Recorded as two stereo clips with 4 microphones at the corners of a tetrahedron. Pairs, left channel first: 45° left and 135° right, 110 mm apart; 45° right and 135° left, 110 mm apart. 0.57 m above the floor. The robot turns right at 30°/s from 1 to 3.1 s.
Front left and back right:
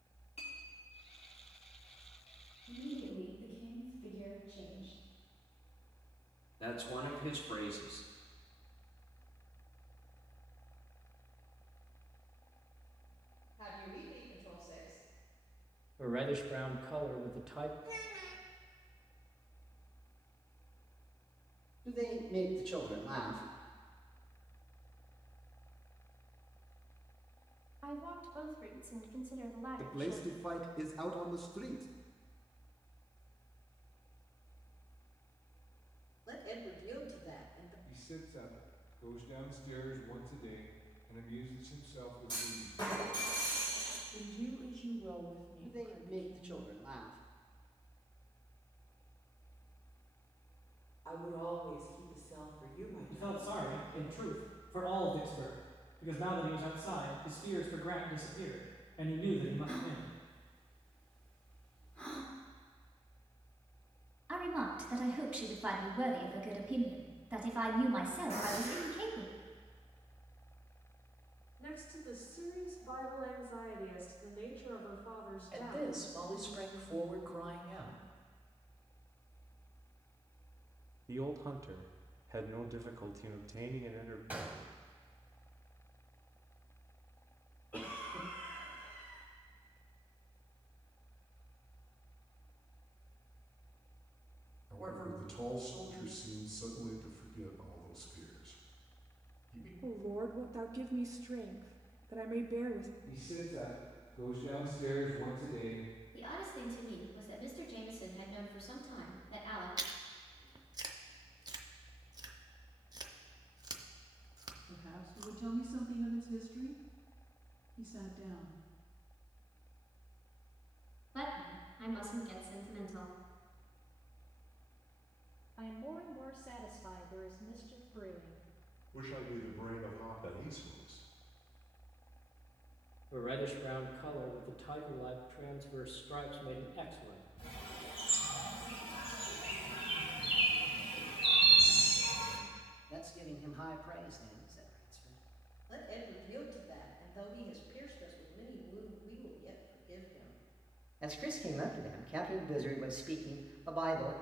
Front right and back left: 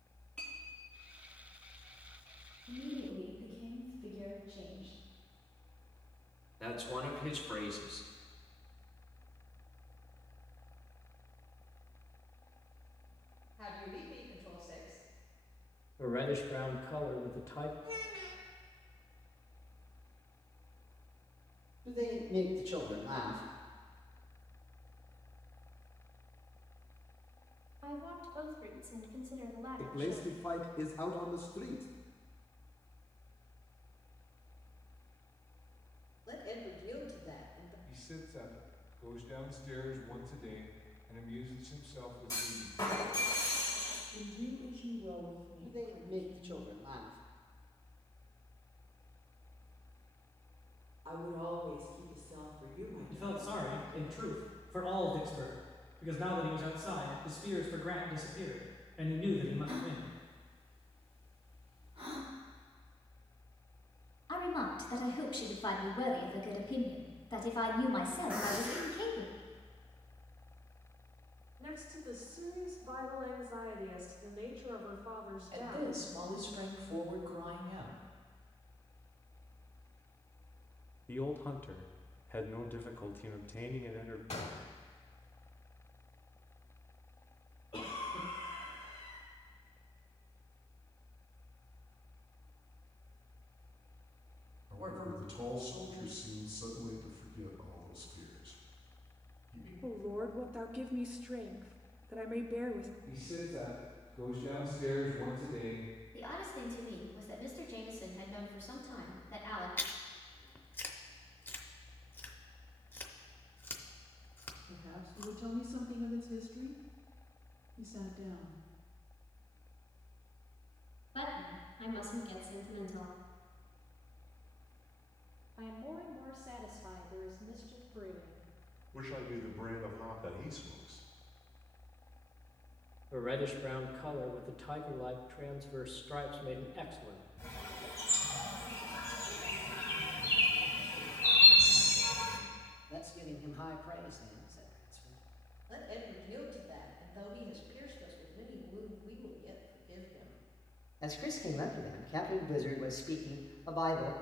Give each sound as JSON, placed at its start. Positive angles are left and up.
{"t": 0.4, "sound": "a clink", "azimuth_deg": 35, "distance_m": 3.0}
{"t": 2.7, "sound": "a woman speaking", "azimuth_deg": 45, "distance_m": 3.5}
{"t": 6.6, "sound": "a man speaking", "azimuth_deg": 50, "distance_m": 1.8}
{"t": 13.6, "sound": "a woman speaking", "azimuth_deg": 45, "distance_m": 2.0}
{"t": 16.0, "sound": "a man speaking", "azimuth_deg": -55, "distance_m": 1.0}
{"t": 17.8, "sound": "a child speaking", "azimuth_deg": 170, "distance_m": 1.2}
{"t": 21.9, "sound": "a man speaking", "azimuth_deg": 130, "distance_m": 2.0}
{"t": 27.8, "sound": "a woman speaking", "azimuth_deg": 155, "distance_m": 1.6}
{"t": 29.8, "sound": "a man speaking", "azimuth_deg": -40, "distance_m": 0.8}
{"t": 36.3, "sound": "a woman speaking", "azimuth_deg": 0, "distance_m": 2.0}
{"t": 37.9, "sound": "a man speaking", "azimuth_deg": 50, "distance_m": 2.0}
{"t": 42.3, "sound": "a clunk", "azimuth_deg": 10, "distance_m": 3.0}
{"t": 44.1, "sound": "a woman speaking", "azimuth_deg": 135, "distance_m": 3.5}
{"t": 45.6, "sound": "a man speaking", "azimuth_deg": 150, "distance_m": 1.1}
{"t": 51.0, "sound": "a woman speaking", "azimuth_deg": 105, "distance_m": 3.5}
{"t": 53.1, "sound": "a man speaking", "azimuth_deg": 50, "distance_m": 1.8}
{"t": 59.7, "sound": "a gasp", "azimuth_deg": 125, "distance_m": 1.3}
{"t": 64.3, "sound": "a woman speaking", "azimuth_deg": -60, "distance_m": 1.4}
{"t": 68.3, "sound": "a gunshot", "azimuth_deg": 55, "distance_m": 1.4}
{"t": 71.6, "sound": "a woman speaking", "azimuth_deg": 115, "distance_m": 2.5}
{"t": 75.5, "sound": "a woman speaking", "azimuth_deg": 140, "distance_m": 2.5}
{"t": 81.1, "sound": "a man speaking", "azimuth_deg": -100, "distance_m": 0.7}
{"t": 84.3, "sound": "a gunshot", "azimuth_deg": -60, "distance_m": 0.8}
{"t": 87.7, "sound": "a cough", "azimuth_deg": -20, "distance_m": 1.9}
{"t": 94.7, "sound": "a man speaking", "azimuth_deg": 130, "distance_m": 3.5}
{"t": 99.8, "sound": "a woman speaking", "azimuth_deg": -165, "distance_m": 0.6}
{"t": 103.1, "sound": "a man speaking", "azimuth_deg": 45, "distance_m": 4.0}
{"t": 106.1, "sound": "a woman speaking", "azimuth_deg": 25, "distance_m": 4.0}
{"t": 109.8, "sound": "chewing", "azimuth_deg": -105, "distance_m": 0.6}
{"t": 114.7, "sound": "a woman speaking", "azimuth_deg": 170, "distance_m": 1.5}
{"t": 121.1, "sound": "a woman speaking", "azimuth_deg": -40, "distance_m": 2.5}
{"t": 125.6, "sound": "a woman speaking", "azimuth_deg": 110, "distance_m": 1.0}
{"t": 128.9, "sound": "a man speaking", "azimuth_deg": 50, "distance_m": 2.5}
{"t": 133.1, "sound": "a man speaking", "azimuth_deg": 45, "distance_m": 1.3}
{"t": 137.4, "sound": "a bird", "azimuth_deg": 15, "distance_m": 1.0}
{"t": 142.9, "sound": "a man speaking", "azimuth_deg": -20, "distance_m": 1.3}
{"t": 145.7, "sound": "a woman speaking", "azimuth_deg": 95, "distance_m": 3.0}
{"t": 151.0, "sound": "a man speaking", "azimuth_deg": -60, "distance_m": 1.0}